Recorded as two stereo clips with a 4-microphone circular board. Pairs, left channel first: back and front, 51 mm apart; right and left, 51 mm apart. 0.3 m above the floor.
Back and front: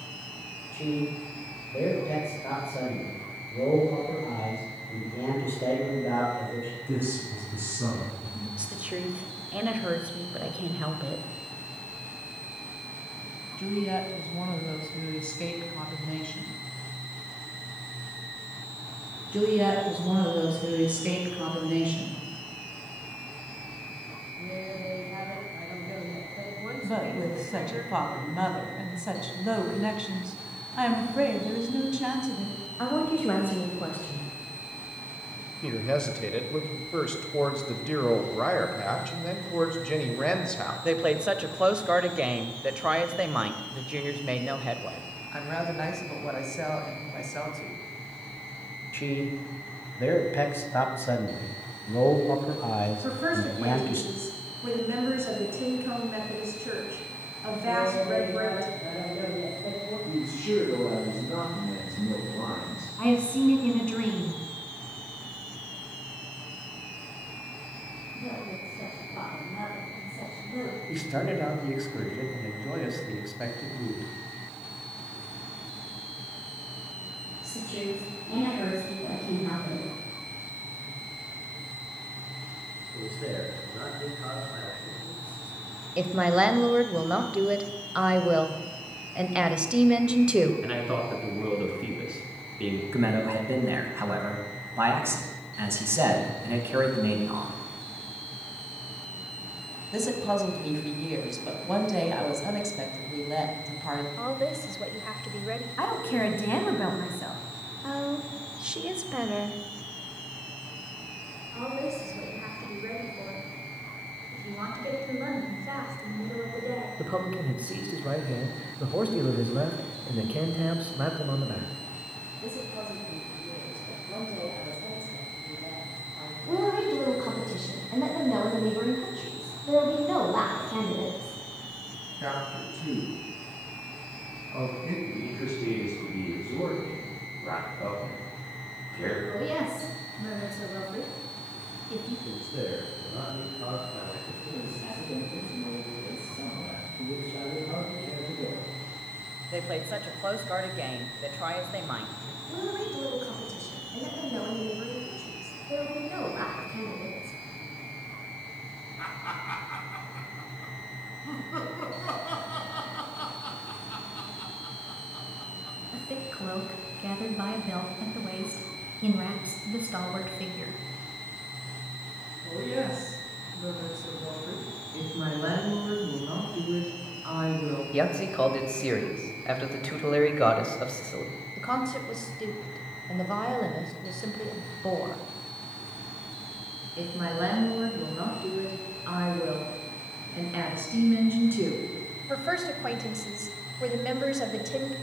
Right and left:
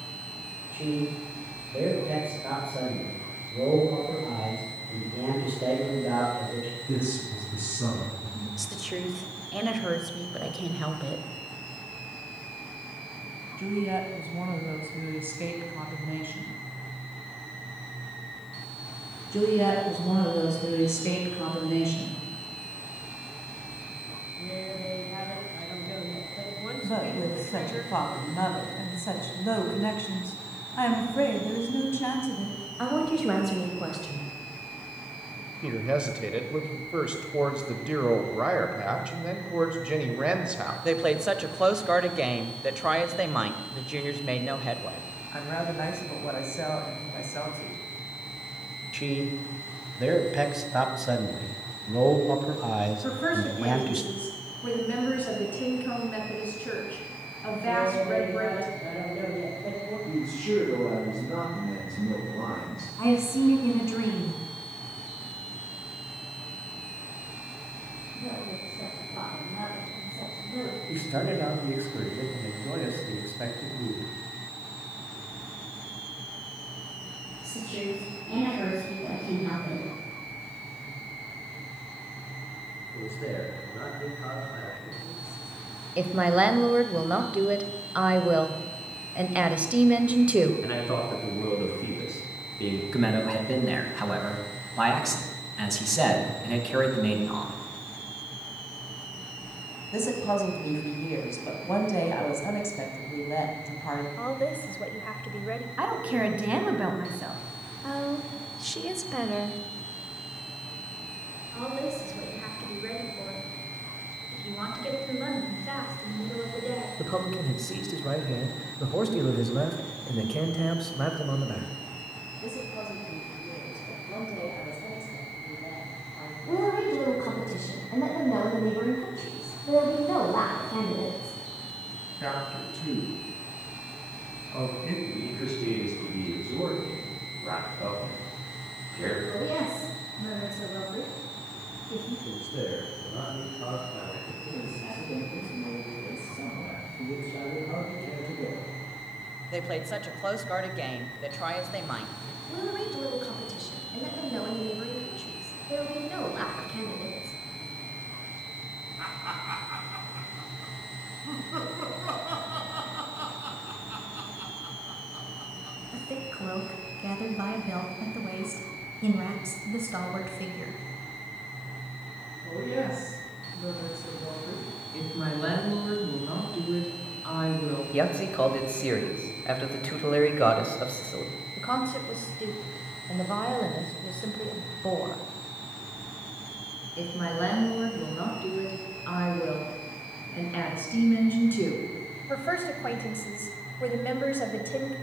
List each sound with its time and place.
0.7 s a man speaking: 145° left, 7 m
6.9 s a man speaking: 50° right, 3.5 m
8.6 s a woman speaking: 10° left, 1.4 m
13.6 s a woman speaking: 120° left, 1.8 m
19.3 s a woman speaking: 65° right, 4 m
24.4 s a woman speaking: 20° right, 2.5 m
26.8 s a woman speaking: 70° right, 2 m
32.8 s a woman speaking: 175° left, 1.5 m
35.6 s a man speaking: 125° left, 1.2 m
40.8 s a woman speaking: 35° left, 0.9 m
45.3 s a woman speaking: 105° right, 1.8 m
48.9 s a man speaking: 165° left, 1.6 m
53.0 s a woman speaking: 35° right, 3 m
57.6 s a woman speaking: 170° right, 9 m
60.0 s a man speaking: 175° right, 8.5 m
63.0 s a woman speaking: 115° right, 2.5 m
68.2 s a woman speaking: 155° right, 7 m
70.9 s a man speaking: 80° left, 2 m
77.4 s a woman speaking: straight behind, 6.5 m
82.9 s a man speaking: 60° right, 4 m
86.0 s a woman speaking: 55° left, 1.1 m
90.6 s a man speaking: 70° right, 3 m
92.9 s a man speaking: 5° right, 2.5 m
99.9 s a woman speaking: 85° right, 2 m
104.2 s a woman speaking: 105° right, 1.0 m
105.8 s a woman speaking: 145° left, 1.9 m
107.8 s a woman speaking: 5° left, 0.9 m
111.5 s a woman speaking: 5° right, 4 m
117.0 s a man speaking: 10° right, 1.5 m
122.4 s a woman speaking: 50° right, 6 m
126.5 s a woman speaking: 90° right, 2 m
132.2 s a man speaking: 10° right, 5.5 m
135.1 s a man speaking: 170° left, 9 m
139.3 s a woman speaking: 85° right, 3 m
142.2 s a man speaking: 55° right, 5 m
144.5 s a man speaking: 130° right, 5.5 m
149.5 s a woman speaking: 5° right, 1.2 m
152.5 s a woman speaking: 5° left, 3.5 m
159.0 s laughter: 140° left, 4 m
165.9 s a woman speaking: 55° left, 2 m
172.4 s a woman speaking: 85° right, 4 m
174.9 s a woman speaking: 5° right, 3.5 m
177.9 s a man speaking: 130° right, 1.6 m
181.6 s a woman speaking: 120° right, 1.3 m
187.0 s a woman speaking: 45° right, 3.5 m
192.3 s a woman speaking: 75° right, 1.7 m